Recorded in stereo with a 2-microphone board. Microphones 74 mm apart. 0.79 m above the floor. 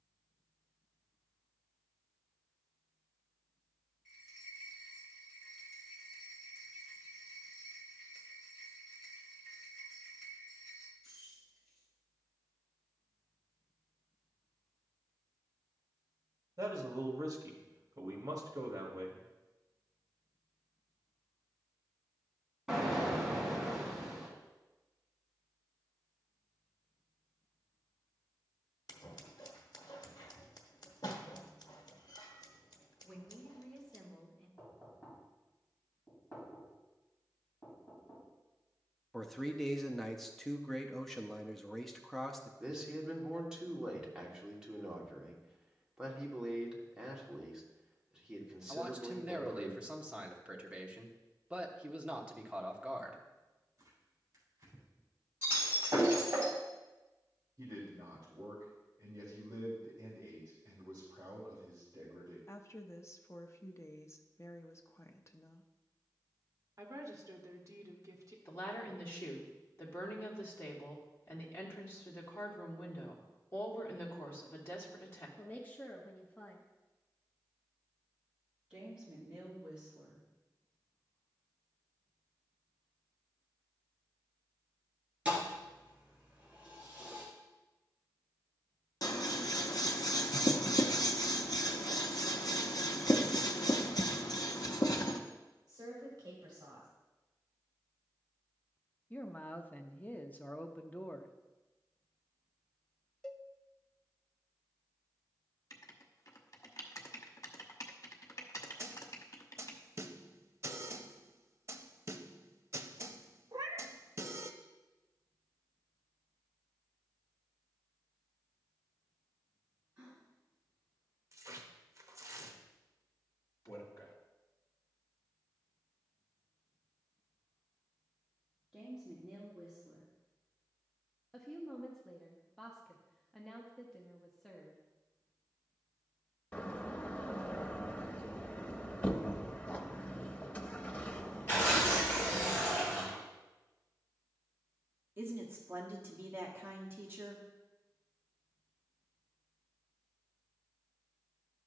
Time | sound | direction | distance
4.0 | a bell | 5° right (ahead or behind) | 2 m
11.0 | keys jangling | centre (ahead or behind) | 3.5 m
16.6 | a man speaking | 55° right (ahead or behind) | 1.2 m
22.7 | an explosion | 5° right (ahead or behind) | 2.5 m
28.9 | scissors | 65° left (ahead or behind) | 0.9 m
33.0 | a woman speaking | 5° left (ahead or behind) | 2.5 m
34.6 | knocking | 20° left (ahead or behind) | 3.5 m
39.1 | a man speaking | centre (ahead or behind) | 0.6 m
42.6 | a man speaking | 10° right (ahead or behind) | 1.7 m
48.7 | a man speaking | 15° right (ahead or behind) | 1.0 m
53.8 | tearing paper | 45° right (ahead or behind) | 3.5 m
55.4 | breaking glass | 35° right (ahead or behind) | 3.5 m
57.6 | a man speaking | 50° right (ahead or behind) | 3.5 m
62.5 | a woman speaking | 40° left (ahead or behind) | 0.7 m
66.8 | a woman speaking | 50° right (ahead or behind) | 1.5 m
68.5 | a woman speaking | 35° left (ahead or behind) | 2.0 m
75.4 | a woman speaking | 25° left (ahead or behind) | 0.8 m
78.7 | a woman speaking | 15° right (ahead or behind) | 4 m
85.2 | a thud | 20° right (ahead or behind) | 3 m
89.0 | scissors | 60° left (ahead or behind) | 0.7 m
95.7 | a woman speaking | 60° right (ahead or behind) | 1.7 m
99.1 | a man speaking | 25° left (ahead or behind) | 0.6 m
103.2 | a cowbell | 10° left (ahead or behind) | 0.6 m
105.7 | writing | 55° left (ahead or behind) | 0.9 m
108.8 | a snare drum | 40° right (ahead or behind) | 0.6 m
113.5 | a cat meowing | 65° right (ahead or behind) | 0.6 m
120.0 | a gasp | 15° right (ahead or behind) | 4 m
121.3 | tearing paper | 45° right (ahead or behind) | 0.8 m
123.7 | a man speaking | 55° left (ahead or behind) | 1.9 m
128.7 | a woman speaking | 10° right (ahead or behind) | 1.5 m
131.3 | a woman speaking | 5° left (ahead or behind) | 0.9 m
136.5 | a door slam | 20° left (ahead or behind) | 0.6 m
141.5 | tearing paper | 25° left (ahead or behind) | 4 m
145.2 | a woman speaking | 35° right (ahead or behind) | 1.2 m